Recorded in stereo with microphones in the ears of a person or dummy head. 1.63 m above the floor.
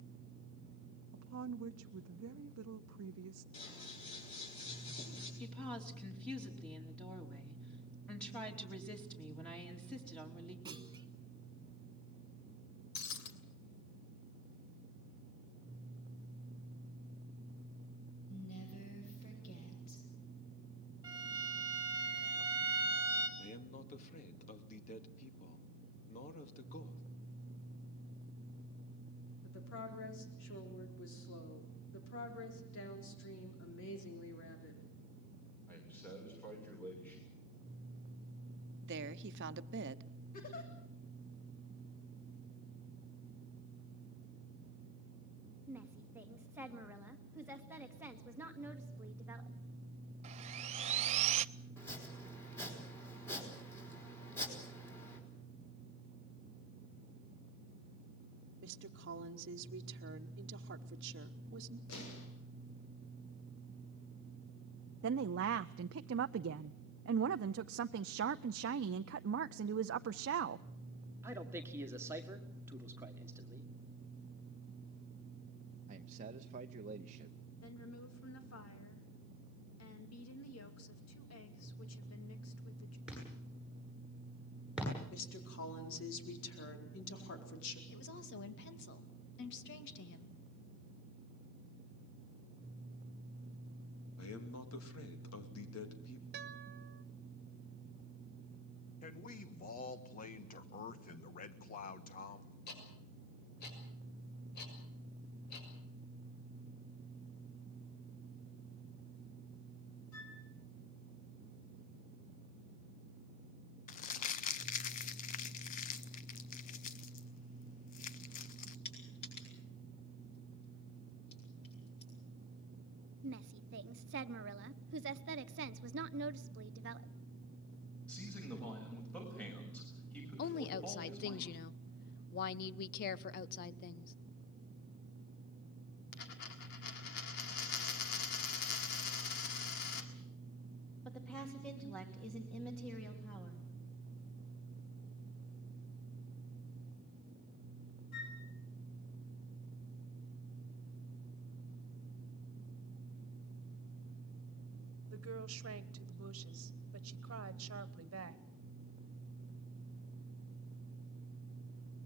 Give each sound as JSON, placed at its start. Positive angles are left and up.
{"t": 1.1, "sound": "a woman speaking", "side_deg": -85, "distance_m": 0.6}
{"t": 3.5, "sound": "scissors", "side_deg": 35, "distance_m": 6.5}
{"t": 5.4, "sound": "a woman speaking", "side_deg": 10, "distance_m": 3.0}
{"t": 10.7, "sound": "a clunk", "side_deg": -30, "distance_m": 0.9}
{"t": 12.9, "sound": "breaking glass", "side_deg": 60, "distance_m": 2.5}
{"t": 18.3, "sound": "a woman speaking", "side_deg": 55, "distance_m": 9.5}
{"t": 21.0, "sound": "a violin", "side_deg": -25, "distance_m": 1.8}
{"t": 23.4, "sound": "a man speaking", "side_deg": 45, "distance_m": 2.5}
{"t": 29.4, "sound": "a woman speaking", "side_deg": 65, "distance_m": 3.5}
{"t": 35.7, "sound": "a man speaking", "side_deg": 5, "distance_m": 7.0}
{"t": 38.8, "sound": "a woman speaking", "side_deg": -60, "distance_m": 1.0}
{"t": 40.3, "sound": "a giggle", "side_deg": 40, "distance_m": 3.0}
{"t": 45.7, "sound": "a woman speaking", "side_deg": -15, "distance_m": 2.0}
{"t": 50.2, "sound": "sawing", "side_deg": -30, "distance_m": 0.6}
{"t": 51.8, "sound": "chopping", "side_deg": 20, "distance_m": 5.0}
{"t": 58.6, "sound": "a woman speaking", "side_deg": -60, "distance_m": 1.0}
{"t": 61.9, "sound": "an explosion", "side_deg": 80, "distance_m": 7.0}
{"t": 65.0, "sound": "a woman speaking", "side_deg": -65, "distance_m": 0.5}
{"t": 71.2, "sound": "a man speaking", "side_deg": -10, "distance_m": 1.7}
{"t": 75.9, "sound": "a man speaking", "side_deg": -35, "distance_m": 0.8}
{"t": 77.6, "sound": "a woman speaking", "side_deg": 80, "distance_m": 2.5}
{"t": 83.1, "sound": "a thud", "side_deg": -5, "distance_m": 10.0}
{"t": 85.1, "sound": "a woman speaking", "side_deg": 80, "distance_m": 4.5}
{"t": 87.9, "sound": "a woman speaking", "side_deg": 70, "distance_m": 2.5}
{"t": 94.2, "sound": "a man speaking", "side_deg": 90, "distance_m": 3.0}
{"t": 96.3, "sound": "a guitar", "side_deg": -60, "distance_m": 0.8}
{"t": 99.0, "sound": "a man speaking", "side_deg": 40, "distance_m": 1.5}
{"t": 102.7, "sound": "ticking", "side_deg": 65, "distance_m": 6.5}
{"t": 110.1, "sound": "a flute", "side_deg": 75, "distance_m": 4.0}
{"t": 113.9, "sound": "crumpling", "side_deg": 40, "distance_m": 0.5}
{"t": 118.8, "sound": "crushing", "side_deg": 40, "distance_m": 8.5}
{"t": 123.2, "sound": "a woman speaking", "side_deg": -60, "distance_m": 1.0}
{"t": 128.1, "sound": "a man speaking", "side_deg": 5, "distance_m": 7.5}
{"t": 130.4, "sound": "a woman speaking", "side_deg": 55, "distance_m": 0.8}
{"t": 136.1, "sound": "a dropped coin", "side_deg": 50, "distance_m": 1.9}
{"t": 141.1, "sound": "a woman speaking", "side_deg": 0, "distance_m": 2.5}
{"t": 148.1, "sound": "a flute", "side_deg": 45, "distance_m": 4.5}
{"t": 155.1, "sound": "a woman speaking", "side_deg": -80, "distance_m": 1.2}